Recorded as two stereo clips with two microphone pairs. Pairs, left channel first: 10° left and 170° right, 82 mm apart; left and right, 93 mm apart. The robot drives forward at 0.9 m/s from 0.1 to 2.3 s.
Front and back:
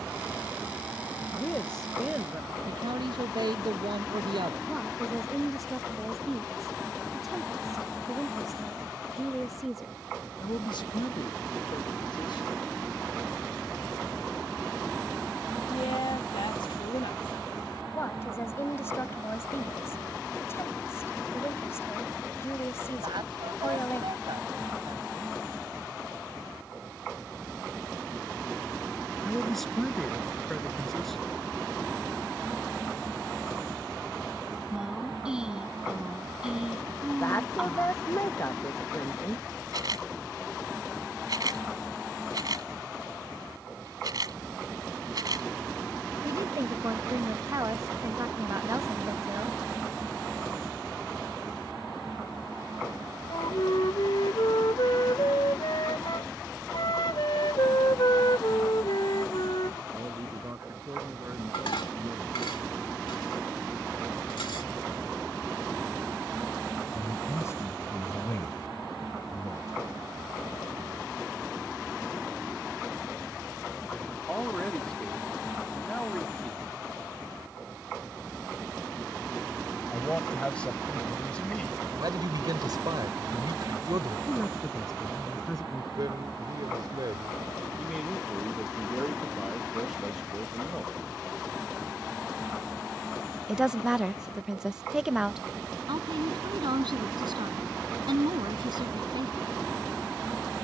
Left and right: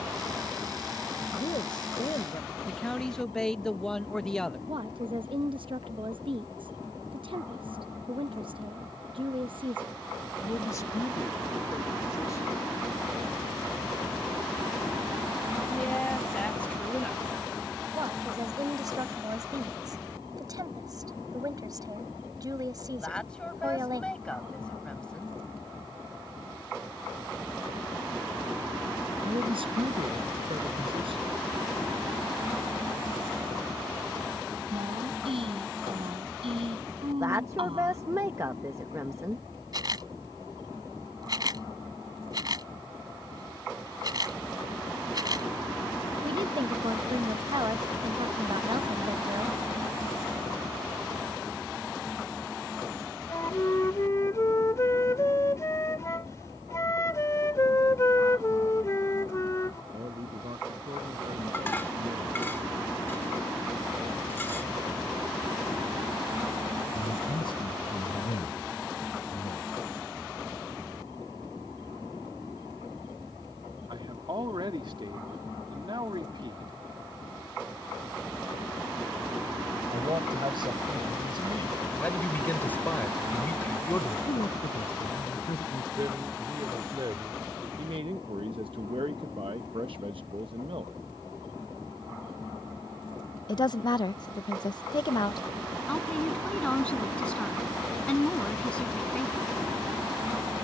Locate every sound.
1.3 s a woman speaking: 55° left; by 2.6 s 125° left
2.7 s a man speaking: 175° left
4.7 s a woman speaking: 75° right
10.4 s a man speaking: 35° left
15.7 s a woman speaking: 15° left
17.9 s a woman speaking: 50° right
23.0 s a woman speaking: 165° left
29.2 s a man speaking: 75° right
34.7 s a woman speaking: 90° right
37.2 s a woman speaking: 40° right
39.7 s a camera shutter: 135° right
46.2 s a woman speaking: 120° right
53.3 s a flute: 30° left
59.9 s a man speaking: 110° right
61.5 s dishes clattering: 20° left
67.0 s a man speaking: 65° left
73.9 s a man speaking: 65° right
79.9 s a man speaking: 65° right
82.0 s a man speaking: 155° left
84.3 s a man speaking: 95° left
85.9 s a man speaking: 135° right
87.8 s a man speaking: 85° right
93.5 s a woman speaking: 105° left
95.9 s a woman speaking: 165° left